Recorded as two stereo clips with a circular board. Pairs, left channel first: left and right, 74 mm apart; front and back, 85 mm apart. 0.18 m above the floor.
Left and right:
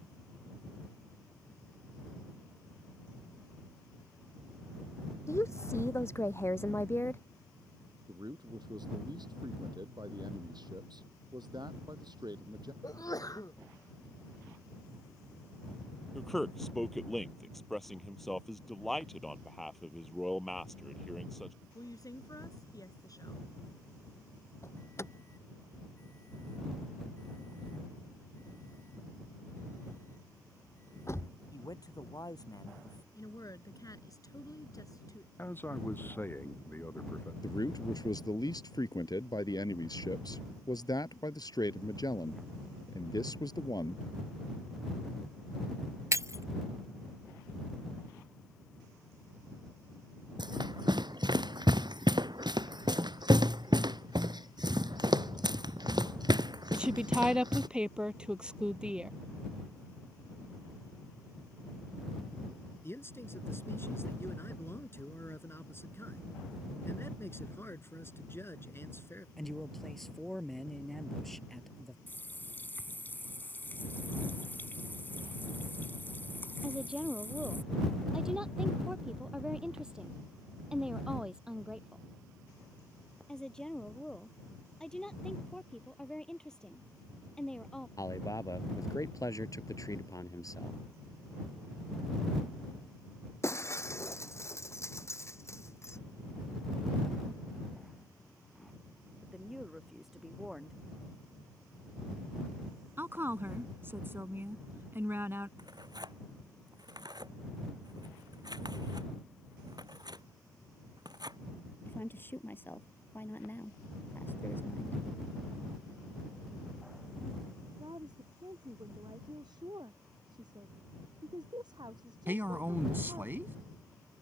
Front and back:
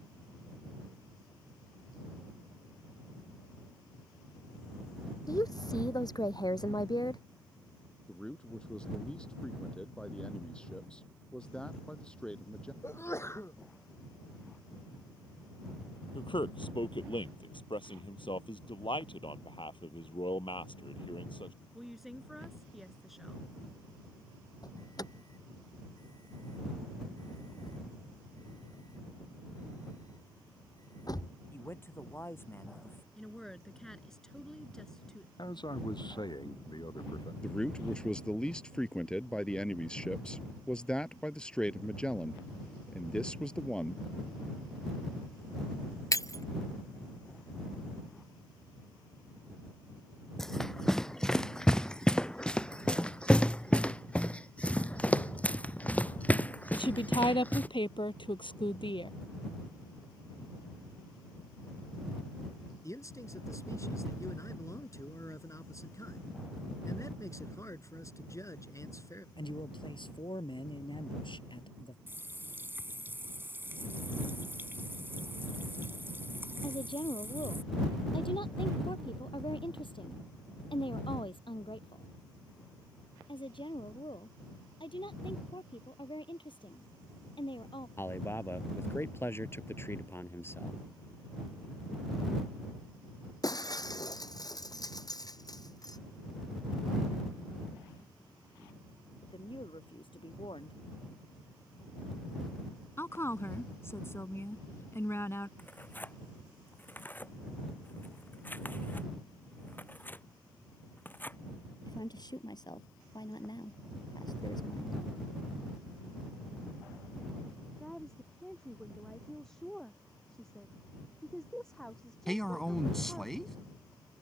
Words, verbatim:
Do you see those gray hairs in my beard? The route, which was the least frequented by the enemy's ships, was that by the Strait of Magellan. Sir Kirk spoke at length, expressing himself as delighted on behalf of his royal master at hearing such... Will you sing for us? He asked the show. He went to the wise man of the... In a word, the cat is totally destitute. As I was saying, the other professor... The route, which was the least frequented by the enemy's ships, was that by the Strait of Magellan, and this was the one... Should be tied up with paper to exclude the air. The instincts of the species that you and I belong to are of an opposite kind, and that makes it hard for us to judge ants fairly. And you will place four men in ambush at the... As a general rule, I do not think poor people are very interesting, and they are always ungrateful. As a general rule, I do not think poor people are very interesting, and they are all... Ali Baba, with great pleasure, took the treat upon himself. But the mule refused to be warned. I'll call her, said Sylvia, and ran out. If I'm to shoot myself, why not now? Asked through his mind. That is the pantry window, I feel sure, he said. Because this house is... They are own slave?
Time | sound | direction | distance
5.3 | a woman speaking | 45° left | ?
8.1 | a man speaking | 80° right | ?
12.8 | a sneeze | 60° left | ?
16.1 | a man speaking | 5° left | ?
21.7 | a woman speaking | 95° left | ?
24.6 | an alarm | 40° left | ?
31.5 | a man speaking | 65° left | ?
33.1 | a woman speaking | 85° left | ?
35.4 | a man speaking | 30° left | ?
37.4 | a man speaking | 80° left | ?
46.1 | breaking glass | 45° right | ?
50.4 | running footsteps | 85° right | ?
56.7 | a woman speaking | 10° right | ?
62.8 | a man speaking | 45° left | ?
69.4 | a man speaking | 5° left | ?
72.1 | a running tap | 135° left | ?
76.6 | a woman speaking | 10° right | ?
83.3 | a woman speaking | 10° left | ?
88.0 | a man speaking | 60° left | ?
93.4 | breaking glass | 40° left | ?
99.2 | a woman speaking | 5° right | ?
103.0 | a woman speaking | 45° right | ?
105.6 | tearing paper | 70° right | ?
111.9 | a woman speaking | 30° left | ?
117.8 | a woman speaking | 85° right | ?
122.3 | a man speaking | 80° right | ?